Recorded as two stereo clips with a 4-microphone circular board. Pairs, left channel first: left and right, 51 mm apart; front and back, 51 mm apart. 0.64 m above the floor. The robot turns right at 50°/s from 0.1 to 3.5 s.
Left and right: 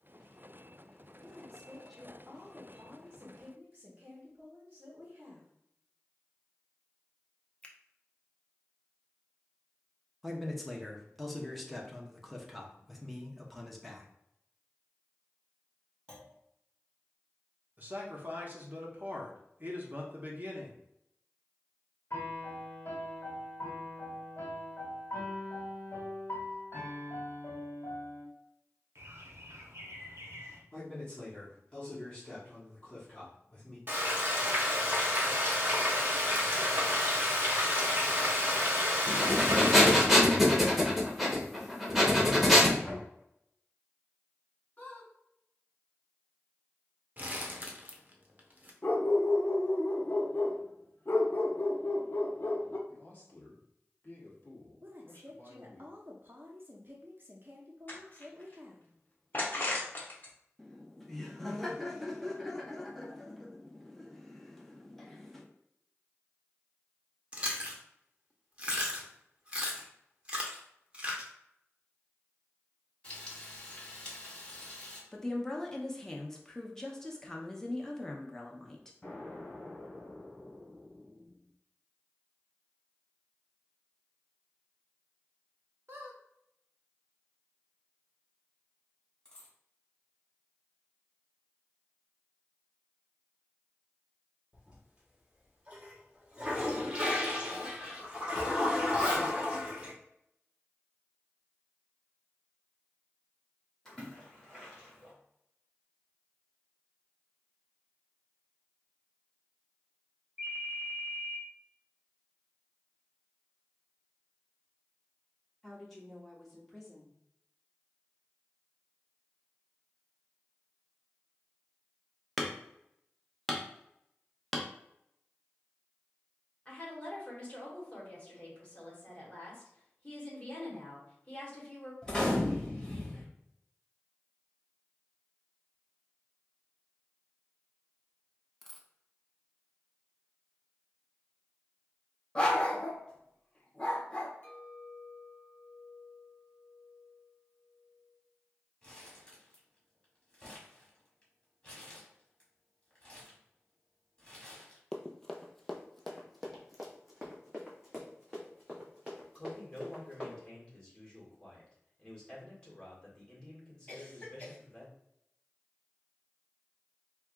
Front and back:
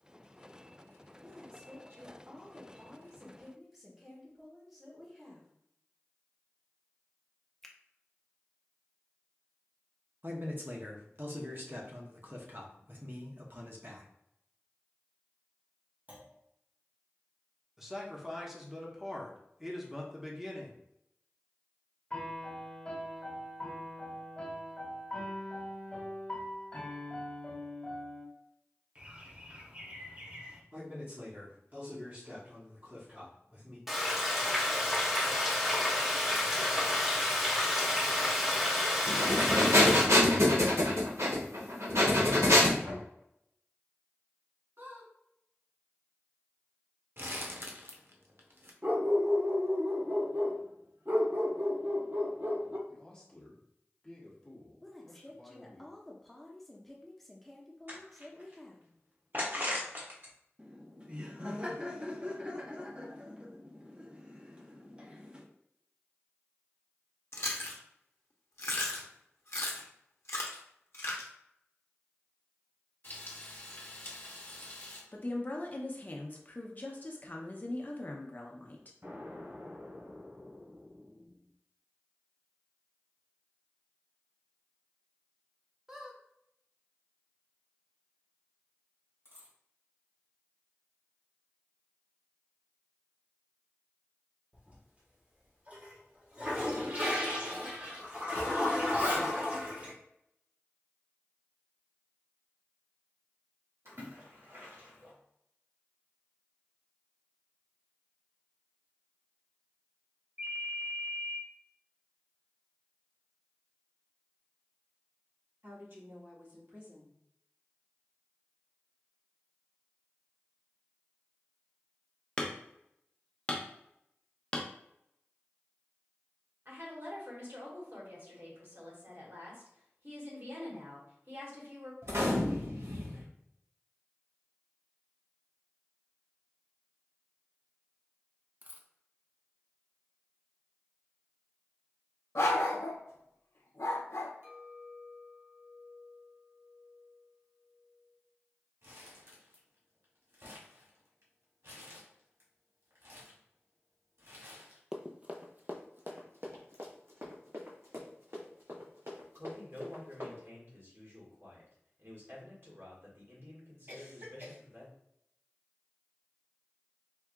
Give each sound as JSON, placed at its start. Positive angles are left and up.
{"t": 1.2, "sound": "a woman speaking", "azimuth_deg": 145, "distance_m": 1.1}
{"t": 7.6, "sound": "a finger snap", "azimuth_deg": 65, "distance_m": 0.5}
{"t": 10.2, "sound": "a man speaking", "azimuth_deg": 180, "distance_m": 0.8}
{"t": 16.1, "sound": "a clunk", "azimuth_deg": 155, "distance_m": 1.2}
{"t": 17.8, "sound": "a man speaking", "azimuth_deg": -100, "distance_m": 0.8}
{"t": 22.1, "sound": "a piano", "azimuth_deg": 70, "distance_m": 1.1}
{"t": 28.9, "sound": "a bird", "azimuth_deg": -115, "distance_m": 0.6}
{"t": 30.7, "sound": "a man speaking", "azimuth_deg": 155, "distance_m": 1.4}
{"t": 33.9, "sound": "frying", "azimuth_deg": -100, "distance_m": 0.9}
{"t": 39.1, "sound": "breathing", "azimuth_deg": -175, "distance_m": 0.9}
{"t": 42.8, "sound": "knocking", "azimuth_deg": 160, "distance_m": 1.7}
{"t": 44.8, "sound": "a squeak", "azimuth_deg": 150, "distance_m": 2.0}
{"t": 47.2, "sound": "crumpling", "azimuth_deg": -140, "distance_m": 0.6}
{"t": 48.8, "sound": "a dog barking", "azimuth_deg": 135, "distance_m": 0.6}
{"t": 52.9, "sound": "a man speaking", "azimuth_deg": 70, "distance_m": 1.4}
{"t": 54.8, "sound": "a woman speaking", "azimuth_deg": -85, "distance_m": 0.7}
{"t": 57.9, "sound": "crushing", "azimuth_deg": 140, "distance_m": 1.0}
{"t": 60.6, "sound": "laughter", "azimuth_deg": 175, "distance_m": 0.6}
{"t": 67.3, "sound": "chewing", "azimuth_deg": -25, "distance_m": 0.8}
{"t": 73.0, "sound": "frying", "azimuth_deg": 30, "distance_m": 1.0}
{"t": 75.1, "sound": "a woman speaking", "azimuth_deg": 15, "distance_m": 0.7}
{"t": 79.0, "sound": "an explosion", "azimuth_deg": 155, "distance_m": 1.9}
{"t": 85.9, "sound": "a squeak", "azimuth_deg": -105, "distance_m": 1.0}
{"t": 89.2, "sound": "a dropped coin", "azimuth_deg": 165, "distance_m": 1.5}
{"t": 94.5, "sound": "a toilet flushing", "azimuth_deg": -145, "distance_m": 1.3}
{"t": 98.9, "sound": "a zipper", "azimuth_deg": -155, "distance_m": 2.0}
{"t": 103.8, "sound": "a splash", "azimuth_deg": 175, "distance_m": 1.8}
{"t": 110.4, "sound": "a ringtone", "azimuth_deg": -140, "distance_m": 1.0}
{"t": 115.6, "sound": "a woman speaking", "azimuth_deg": 175, "distance_m": 1.5}
{"t": 122.4, "sound": "hammering", "azimuth_deg": 0, "distance_m": 0.5}
{"t": 126.7, "sound": "a woman speaking", "azimuth_deg": 155, "distance_m": 1.6}
{"t": 132.0, "sound": "a gunshot", "azimuth_deg": 165, "distance_m": 0.9}
{"t": 138.6, "sound": "a dropped coin", "azimuth_deg": 170, "distance_m": 0.6}
{"t": 142.3, "sound": "a dog barking", "azimuth_deg": 20, "distance_m": 0.6}
{"t": 144.4, "sound": "a clink", "azimuth_deg": 145, "distance_m": 1.6}
{"t": 148.8, "sound": "crumpling", "azimuth_deg": 160, "distance_m": 1.4}
{"t": 154.9, "sound": "running footsteps", "azimuth_deg": 135, "distance_m": 0.6}
{"t": 159.3, "sound": "a man speaking", "azimuth_deg": 160, "distance_m": 1.6}
{"t": 163.9, "sound": "a cough", "azimuth_deg": 150, "distance_m": 1.8}